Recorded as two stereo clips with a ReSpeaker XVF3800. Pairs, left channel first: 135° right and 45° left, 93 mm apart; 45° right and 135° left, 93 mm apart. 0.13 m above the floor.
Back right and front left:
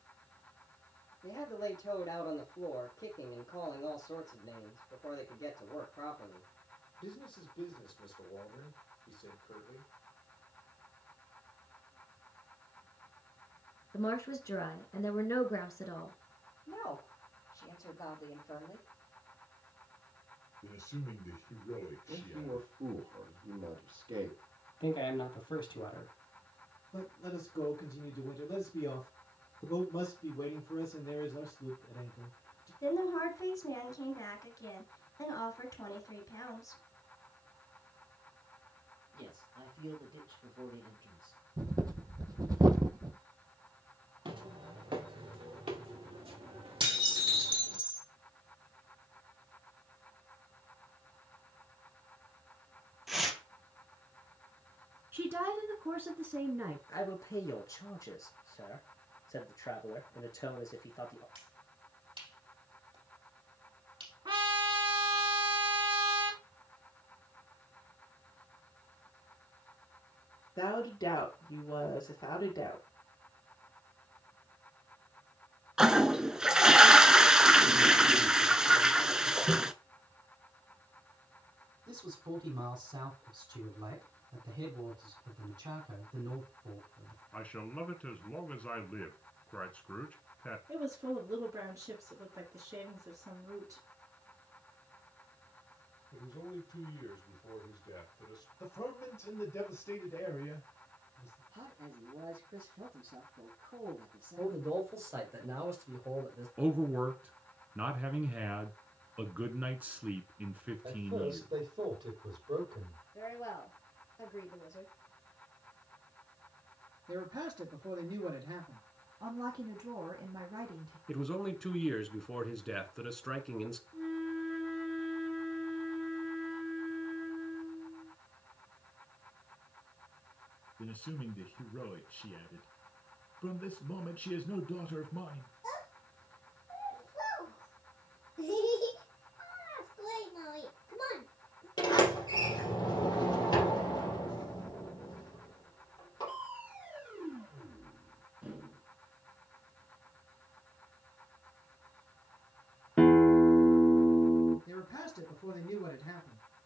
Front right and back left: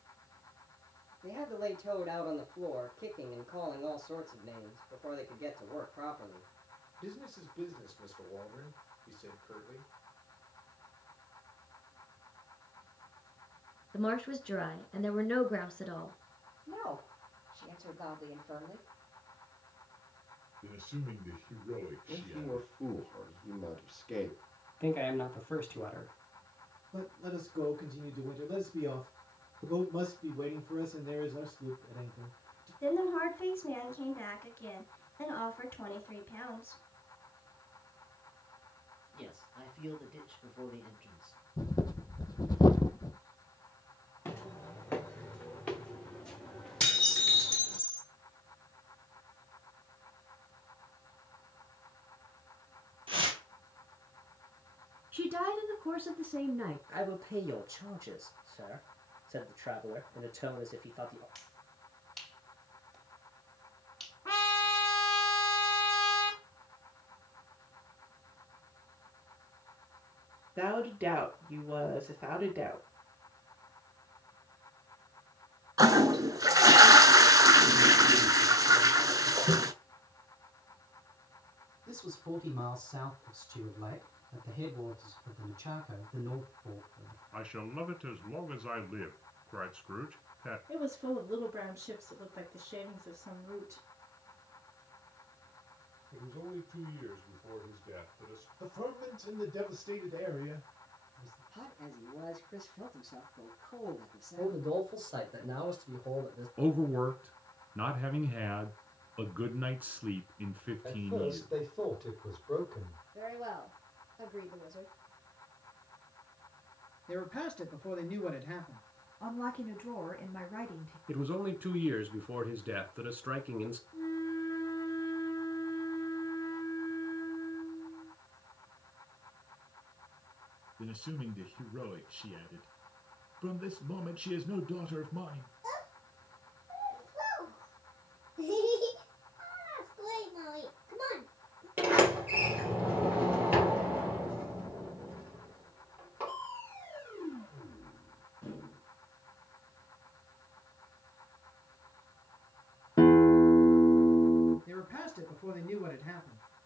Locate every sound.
1.2 s a man speaking: 175° right, 3 m
7.0 s a man speaking: 135° right, 3.5 m
13.9 s a woman speaking: 120° right, 1.4 m
16.7 s a woman speaking: 175° left, 5 m
20.6 s a man speaking: 175° right, 2.5 m
22.1 s a man speaking: 40° left, 3 m
24.8 s a man speaking: 115° right, 3 m
26.9 s a man speaking: straight behind, 3.5 m
32.8 s a woman speaking: 105° right, 2.5 m
39.1 s a man speaking: 55° left, 3 m
41.6 s breathing: straight ahead, 0.7 m
44.2 s footsteps: 20° left, 3.5 m; by 47.8 s 50° left, 2.5 m
46.8 s dishes clattering: 30° left, 3.5 m
53.1 s tearing paper: 130° left, 2 m
55.1 s a woman speaking: 90° left, 1.2 m
56.9 s a man speaking: straight behind, 2 m
61.4 s a finger snap: 40° left, 4 m
64.2 s a trumpet: 10° left, 2.5 m
70.6 s a woman speaking: 160° right, 3 m
75.8 s a toilet flushing: 125° left, 0.5 m
81.9 s a man speaking: 80° left, 5.5 m
87.3 s a man speaking: 175° right, 1.3 m
90.7 s a woman speaking: 85° left, 2.5 m
96.1 s a man speaking: 170° right, 5 m
98.6 s a man speaking: 170° left, 3.5 m
101.5 s a man speaking: 45° left, 3 m
104.4 s a man speaking: 100° left, 3.5 m
106.6 s a man speaking: 90° left, 1.3 m
110.8 s a man speaking: 40° left, 4 m
113.2 s a woman speaking: 175° left, 2.5 m
117.1 s a man speaking: 30° left, 2.5 m
119.2 s a woman speaking: 20° left, 1.8 m
121.1 s a man speaking: 145° left, 1.2 m
123.9 s a flute: 40° right, 0.9 m
130.8 s a man speaking: 175° right, 1.4 m
135.6 s a child speaking: straight behind, 3 m
141.8 s a sliding door: 165° right, 3.5 m
146.3 s crushing: 10° right, 1.5 m
153.0 s a guitar: 65° right, 1.4 m
154.7 s a man speaking: 110° right, 2.5 m